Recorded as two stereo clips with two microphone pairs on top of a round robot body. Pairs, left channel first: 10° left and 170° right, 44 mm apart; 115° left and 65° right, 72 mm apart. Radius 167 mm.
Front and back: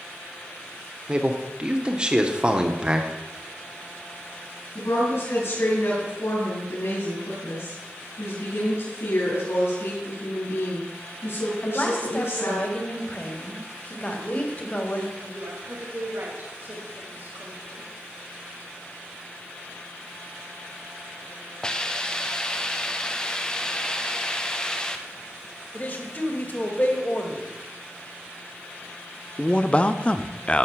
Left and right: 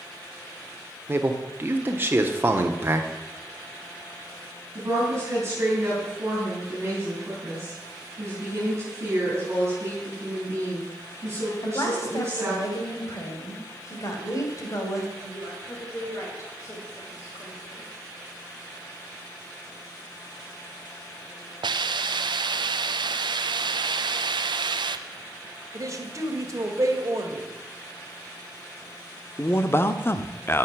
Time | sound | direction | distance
1.1 | a man speaking | 105° right | 1.4 m
4.8 | a woman speaking | 20° right | 6.5 m
11.6 | a woman speaking | 70° left | 3 m
15.2 | a woman speaking | 155° left | 3 m
21.6 | a hiss | 60° right | 0.6 m
25.7 | a man speaking | 35° right | 2.5 m
29.4 | a man speaking | 65° left | 1.1 m